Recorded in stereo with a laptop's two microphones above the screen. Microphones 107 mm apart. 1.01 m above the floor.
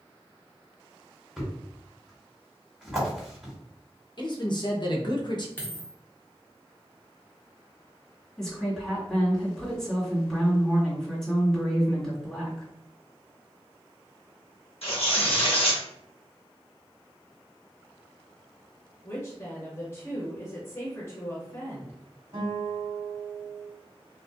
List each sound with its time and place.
1.4 s a thud: centre (ahead or behind), 1.7 m
4.2 s a man speaking: 45° left (ahead or behind), 0.7 m
5.6 s a dropped coin: 20° left (ahead or behind), 1.1 m
8.4 s a woman speaking: 5° left (ahead or behind), 1.7 m
14.8 s tearing paper: 65° left (ahead or behind), 1.3 m
19.0 s a woman speaking: 25° left (ahead or behind), 0.5 m
22.3 s a guitar: 55° right (ahead or behind), 1.7 m